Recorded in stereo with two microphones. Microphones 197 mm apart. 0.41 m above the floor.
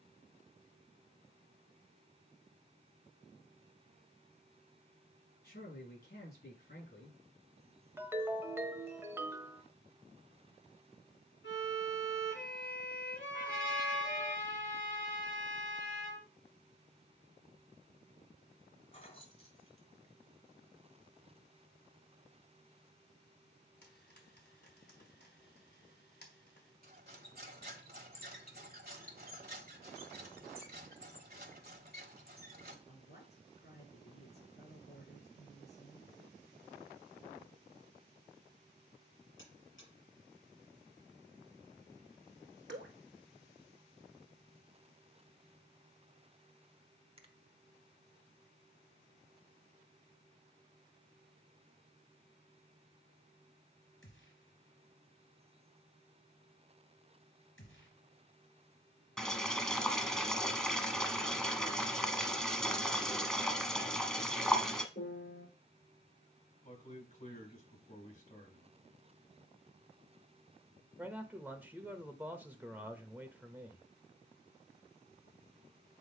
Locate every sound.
5.4 s a man speaking: 55° left (ahead or behind), 5.5 m
8.0 s a ringtone: 10° right (ahead or behind), 0.9 m
11.4 s a violin: 75° left (ahead or behind), 6 m
13.3 s a trumpet: 45° left (ahead or behind), 3 m
18.9 s keys jangling: 35° left (ahead or behind), 3 m
23.8 s frying: 60° left (ahead or behind), 2.5 m
26.8 s cutlery clinking: 50° right (ahead or behind), 1.3 m
32.9 s a woman speaking: 60° left (ahead or behind), 5.5 m
39.4 s a buzzer: 75° left (ahead or behind), 5.5 m
42.7 s dripping: 75° right (ahead or behind), 1.3 m
47.2 s a finger snap: 30° right (ahead or behind), 1.1 m
54.0 s a gunshot: 80° left, 3.5 m
59.2 s boiling: 5° left (ahead or behind), 1.0 m
65.0 s a piano: 65° left (ahead or behind), 6 m
66.6 s a man speaking: 45° left (ahead or behind), 3 m
71.0 s a man speaking: 10° right (ahead or behind), 1.0 m